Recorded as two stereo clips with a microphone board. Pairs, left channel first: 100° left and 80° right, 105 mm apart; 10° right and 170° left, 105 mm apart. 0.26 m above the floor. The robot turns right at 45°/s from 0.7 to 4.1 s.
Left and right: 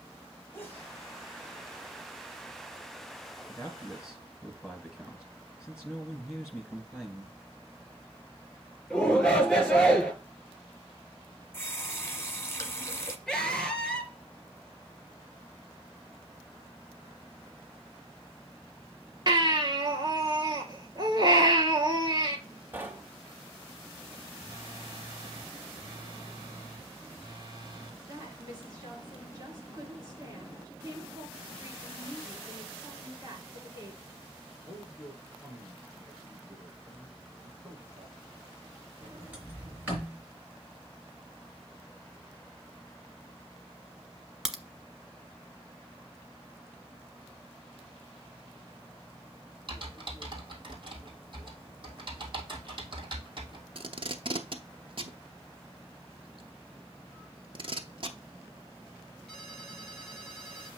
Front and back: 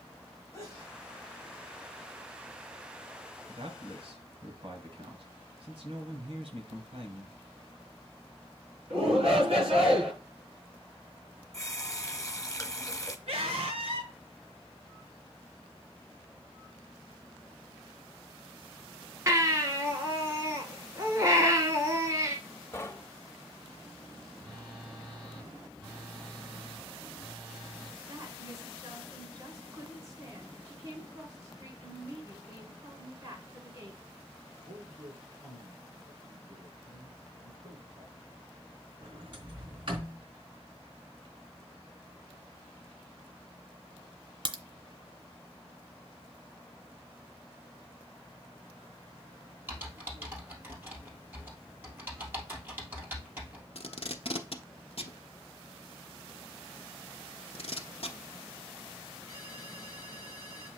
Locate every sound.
0.5 s a sneeze: 35° left, 1.8 m; by 0.9 s 50° left, 1.8 m
3.5 s a man speaking: 170° left, 2.5 m; by 7.3 s 165° right, 2.5 m
8.9 s a shout: 170° right, 3.5 m
11.5 s a running tap: 40° left, 1.1 m
13.3 s a scream: 170° right, 3.5 m
19.3 s a baby crying: 130° right, 1.4 m
22.7 s knocking: 40° right, 0.8 m
24.4 s a phone buzzing: 115° right, 1.8 m
28.0 s a woman speaking: 135° right, 3 m
34.6 s a man speaking: 140° right, 3.5 m
39.0 s a sliding door: 155° right, 3.5 m
44.5 s a crack: 165° right, 0.9 m
49.7 s typing on a keyboard: 120° right, 2 m
53.8 s tape being pulled: 40° right, 0.8 m
59.3 s a ringtone: 165° right, 5 m